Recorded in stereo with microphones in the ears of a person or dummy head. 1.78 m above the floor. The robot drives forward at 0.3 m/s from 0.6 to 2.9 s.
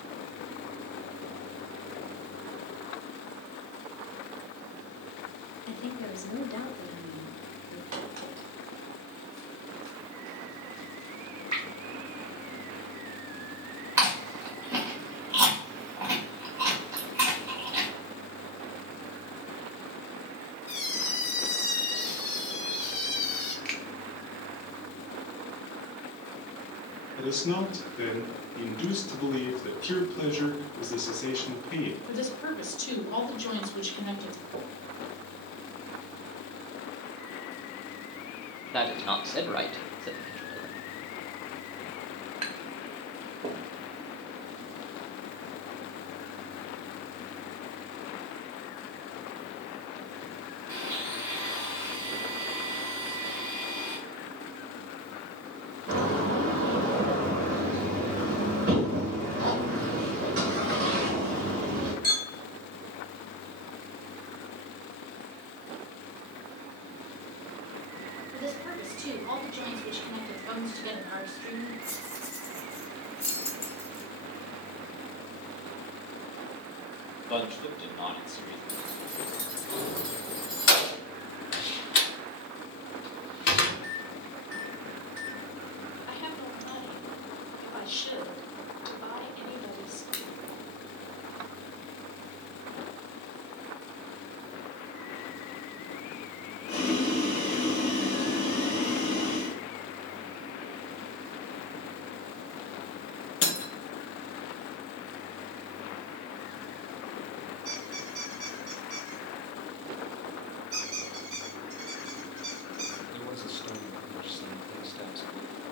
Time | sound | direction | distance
5.7 | a woman speaking | 80° left | 0.9 m
7.9 | a crack | 40° right (ahead or behind) | 1.3 m
14.0 | chewing | 15° right (ahead or behind) | 1.5 m
20.7 | a squeak | 65° left (ahead or behind) | 2.5 m
23.6 | a finger snap | 5° left (ahead or behind) | 0.8 m
27.2 | a man speaking | 55° left (ahead or behind) | 3 m
32.0 | a woman speaking | 65° left (ahead or behind) | 1.3 m
34.5 | knocking | 45° right (ahead or behind) | 1.3 m
38.7 | a man speaking | 5° left (ahead or behind) | 0.5 m
42.4 | tapping | 30° right (ahead or behind) | 0.7 m
50.7 | a blender | 20° right (ahead or behind) | 1.9 m
55.9 | a door slam | 45° right (ahead or behind) | 1.8 m
62.0 | a clink | 25° left (ahead or behind) | 1.3 m
68.3 | a woman speaking | 15° right (ahead or behind) | 1.0 m
71.8 | keys jangling | 60° left (ahead or behind) | 1.2 m
77.3 | a man speaking | 45° left (ahead or behind) | 2 m
78.7 | keys jangling | 70° left (ahead or behind) | 2 m
81.5 | a door slam | 55° left (ahead or behind) | 1.1 m
83.8 | a microwave | 75° left (ahead or behind) | 1.6 m
86.1 | a woman speaking | 75° left (ahead or behind) | 1.7 m
90.1 | a crack | 65° left (ahead or behind) | 0.7 m
96.7 | boiling | 35° left (ahead or behind) | 1.0 m
103.4 | breaking glass | 25° left (ahead or behind) | 1.9 m
107.7 | a squeak | 30° right (ahead or behind) | 1.8 m
113.1 | a man speaking | 25° left (ahead or behind) | 0.9 m